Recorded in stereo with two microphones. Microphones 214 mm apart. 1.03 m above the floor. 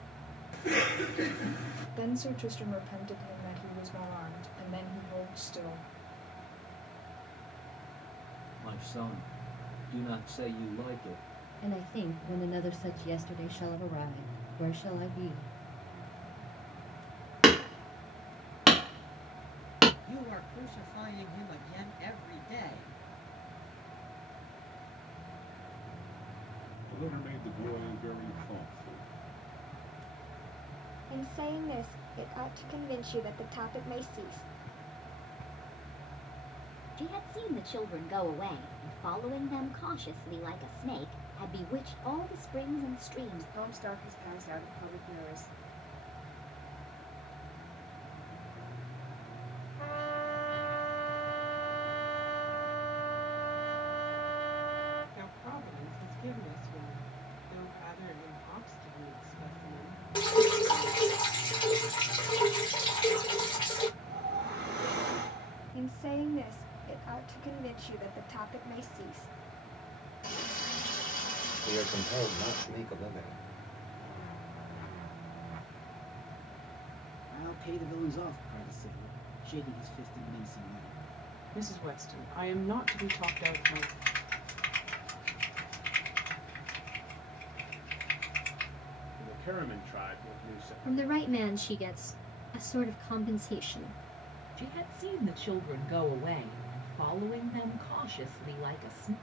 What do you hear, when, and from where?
0.5 s a cough: 50° left (ahead or behind), 0.9 m
2.0 s a woman speaking: 5° right (ahead or behind), 1.4 m
8.6 s a man speaking: 10° left (ahead or behind), 1.0 m
11.6 s a woman speaking: 35° left (ahead or behind), 0.8 m
17.4 s hammering: centre (ahead or behind), 0.9 m
20.0 s a man speaking: 50° left (ahead or behind), 1.1 m
26.9 s a man speaking: 45° left (ahead or behind), 1.0 m
31.1 s a woman speaking: 20° right (ahead or behind), 0.6 m
37.0 s a woman speaking: 25° left (ahead or behind), 0.6 m
43.5 s a woman speaking: 45° right (ahead or behind), 0.8 m
49.8 s a trumpet: 35° left (ahead or behind), 0.8 m
55.1 s a woman speaking: 20° left (ahead or behind), 1.6 m
60.1 s dripping: 20° left (ahead or behind), 0.8 m
64.0 s a whoosh: 55° right (ahead or behind), 0.9 m
65.7 s a woman speaking: centre (ahead or behind), 2 m
70.2 s a running tap: 40° left (ahead or behind), 1.0 m
71.7 s a man speaking: 15° left (ahead or behind), 2 m
77.3 s a man speaking: 45° left (ahead or behind), 1.4 m
81.5 s a woman speaking: 15° right (ahead or behind), 1.1 m
82.9 s typing on a keyboard: 10° left (ahead or behind), 2.5 m
89.2 s a man speaking: 30° right (ahead or behind), 1.0 m
90.8 s a woman speaking: 40° left (ahead or behind), 1.3 m
94.6 s a woman speaking: 60° right (ahead or behind), 1.1 m